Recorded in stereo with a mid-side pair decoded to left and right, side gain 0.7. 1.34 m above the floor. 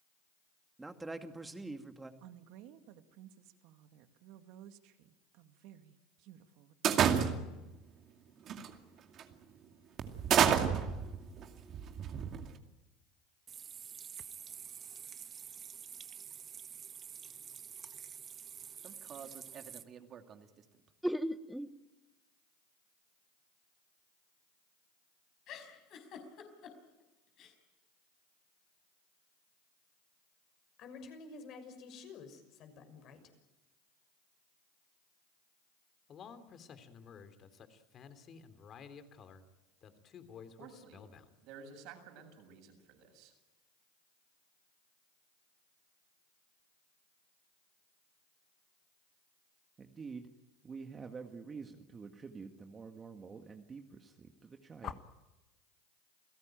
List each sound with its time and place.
0.8 s a man speaking: 15° right, 2.5 m
2.2 s a woman speaking: 65° right, 2 m
6.8 s a door slam: 45° right, 2.5 m
13.5 s a running tap: 35° right, 1.1 m
18.8 s a man speaking: 40° right, 2.5 m
21.0 s laughter: 5° right, 1.2 m
25.5 s a giggle: 50° left, 5 m
30.8 s a woman speaking: 50° left, 6.5 m
36.1 s a man speaking: 40° left, 3 m
40.6 s a man speaking: 65° right, 7.5 m
49.8 s a man speaking: 30° right, 1.8 m
54.8 s a whoosh: 45° left, 1.4 m